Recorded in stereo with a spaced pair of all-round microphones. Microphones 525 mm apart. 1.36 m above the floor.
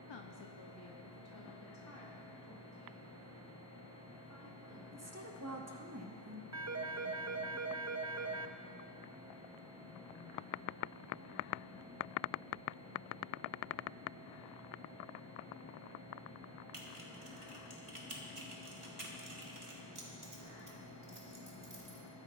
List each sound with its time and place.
0.1 s a woman speaking: 55° left (ahead or behind), 0.6 m
4.9 s a woman speaking: 30° right (ahead or behind), 1.0 m
6.5 s a phone ringing: 30° right (ahead or behind), 0.6 m
16.7 s typing on a keyboard: 75° right (ahead or behind), 1.5 m
19.9 s keys jangling: 65° right (ahead or behind), 2 m